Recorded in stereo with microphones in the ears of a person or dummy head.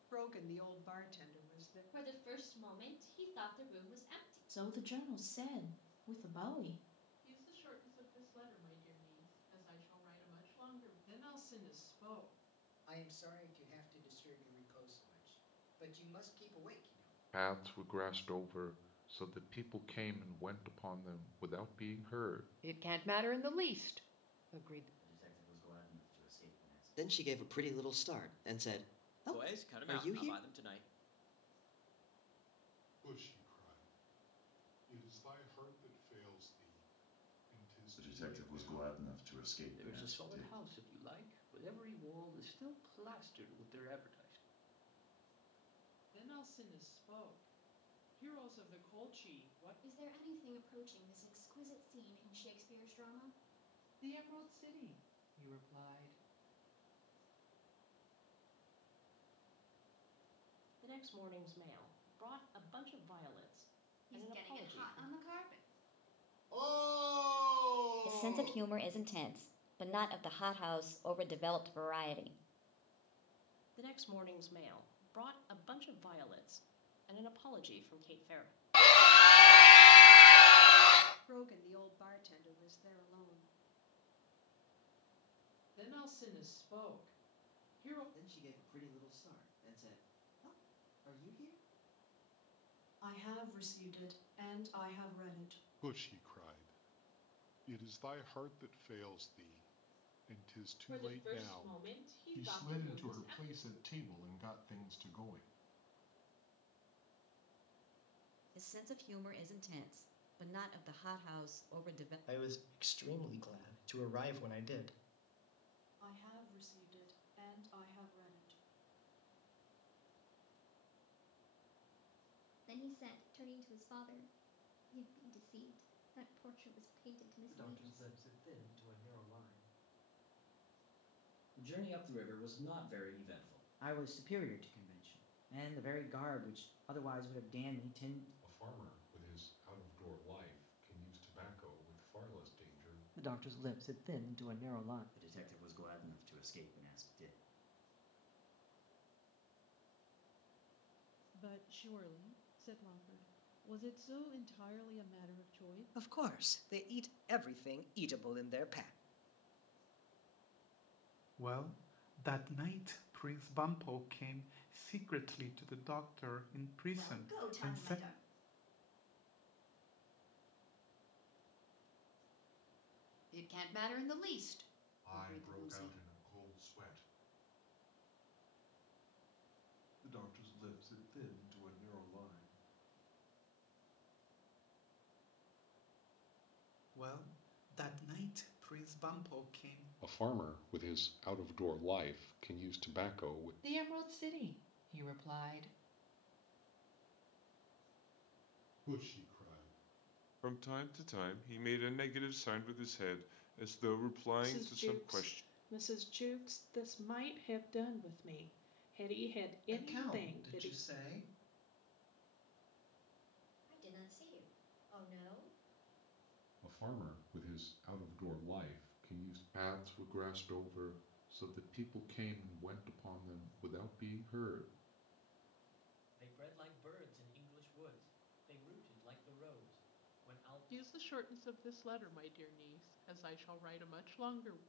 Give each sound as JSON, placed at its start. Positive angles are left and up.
{"t": 0.1, "sound": "a woman speaking", "side_deg": 75, "distance_m": 1.1}
{"t": 1.9, "sound": "a woman speaking", "side_deg": 65, "distance_m": 6.0}
{"t": 4.5, "sound": "a woman speaking", "side_deg": 30, "distance_m": 2.5}
{"t": 7.2, "sound": "a woman speaking", "side_deg": 55, "distance_m": 3.5}
{"t": 11.1, "sound": "a woman speaking", "side_deg": 60, "distance_m": 5.5}
{"t": 12.9, "sound": "a man speaking", "side_deg": 50, "distance_m": 3.5}
{"t": 17.3, "sound": "a man speaking", "side_deg": 0, "distance_m": 0.6}
{"t": 22.6, "sound": "a woman speaking", "side_deg": -15, "distance_m": 0.5}
{"t": 25.0, "sound": "a man speaking", "side_deg": 55, "distance_m": 3.5}
{"t": 27.0, "sound": "a man speaking", "side_deg": 35, "distance_m": 0.8}
{"t": 29.3, "sound": "a man speaking", "side_deg": 75, "distance_m": 1.0}
{"t": 33.0, "sound": "a man speaking", "side_deg": 20, "distance_m": 4.5}
{"t": 38.0, "sound": "a man speaking", "side_deg": 65, "distance_m": 3.5}
{"t": 39.8, "sound": "a man speaking", "side_deg": -10, "distance_m": 1.4}
{"t": 46.1, "sound": "a woman speaking", "side_deg": 35, "distance_m": 3.0}
{"t": 49.8, "sound": "a woman speaking", "side_deg": 25, "distance_m": 3.5}
{"t": 54.0, "sound": "a woman speaking", "side_deg": -35, "distance_m": 0.9}
{"t": 60.8, "sound": "a woman speaking", "side_deg": -20, "distance_m": 1.1}
{"t": 64.1, "sound": "a woman speaking", "side_deg": -30, "distance_m": 2.5}
{"t": 66.5, "sound": "a shout", "side_deg": -20, "distance_m": 2.0}
{"t": 68.0, "sound": "a woman speaking", "side_deg": 5, "distance_m": 0.7}
{"t": 73.8, "sound": "a woman speaking", "side_deg": 85, "distance_m": 1.1}
{"t": 78.7, "sound": "a scream", "side_deg": 25, "distance_m": 0.6}
{"t": 81.3, "sound": "a woman speaking", "side_deg": 75, "distance_m": 1.0}
{"t": 85.8, "sound": "a woman speaking", "side_deg": 30, "distance_m": 4.5}
{"t": 88.1, "sound": "a man speaking", "side_deg": 50, "distance_m": 1.9}
{"t": 93.0, "sound": "a woman speaking", "side_deg": 55, "distance_m": 4.0}
{"t": 95.8, "sound": "a man speaking", "side_deg": 5, "distance_m": 0.5}
{"t": 100.9, "sound": "a woman speaking", "side_deg": 65, "distance_m": 6.0}
{"t": 102.3, "sound": "a man speaking", "side_deg": 15, "distance_m": 1.2}
{"t": 108.5, "sound": "a woman speaking", "side_deg": -50, "distance_m": 0.7}
{"t": 112.3, "sound": "a man speaking", "side_deg": 75, "distance_m": 1.4}
{"t": 116.0, "sound": "a woman speaking", "side_deg": -25, "distance_m": 2.0}
{"t": 122.7, "sound": "a woman speaking", "side_deg": 45, "distance_m": 0.8}
{"t": 127.5, "sound": "a man speaking", "side_deg": 35, "distance_m": 6.0}
{"t": 131.6, "sound": "a man speaking", "side_deg": 70, "distance_m": 4.0}
{"t": 133.8, "sound": "a man speaking", "side_deg": 35, "distance_m": 0.8}
{"t": 138.4, "sound": "a man speaking", "side_deg": 35, "distance_m": 6.0}
{"t": 143.2, "sound": "a man speaking", "side_deg": -20, "distance_m": 0.7}
{"t": 145.2, "sound": "a man speaking", "side_deg": -45, "distance_m": 1.6}
{"t": 151.3, "sound": "a woman speaking", "side_deg": 35, "distance_m": 0.5}
{"t": 155.9, "sound": "a man speaking", "side_deg": 80, "distance_m": 0.7}
{"t": 161.4, "sound": "a man speaking", "side_deg": 10, "distance_m": 0.6}
{"t": 167.0, "sound": "a woman speaking", "side_deg": 50, "distance_m": 4.0}
{"t": 173.3, "sound": "a woman speaking", "side_deg": 75, "distance_m": 1.3}
{"t": 175.0, "sound": "a man speaking", "side_deg": 30, "distance_m": 6.5}
{"t": 180.0, "sound": "a man speaking", "side_deg": 25, "distance_m": 3.0}
{"t": 186.9, "sound": "a man speaking", "side_deg": 85, "distance_m": 1.4}
{"t": 190.0, "sound": "a man speaking", "side_deg": 20, "distance_m": 0.7}
{"t": 193.6, "sound": "a woman speaking", "side_deg": -25, "distance_m": 0.6}
{"t": 198.9, "sound": "a man speaking", "side_deg": -40, "distance_m": 1.3}
{"t": 200.4, "sound": "a man speaking", "side_deg": 45, "distance_m": 0.6}
{"t": 204.4, "sound": "a woman speaking", "side_deg": 50, "distance_m": 0.9}
{"t": 209.7, "sound": "a woman speaking", "side_deg": 25, "distance_m": 3.0}
{"t": 213.7, "sound": "a woman speaking", "side_deg": 30, "distance_m": 5.5}
{"t": 216.6, "sound": "a man speaking", "side_deg": -65, "distance_m": 0.8}
{"t": 219.5, "sound": "a man speaking", "side_deg": -35, "distance_m": 0.7}
{"t": 226.2, "sound": "a man speaking", "side_deg": -5, "distance_m": 3.0}
{"t": 230.7, "sound": "a woman speaking", "side_deg": 65, "distance_m": 0.8}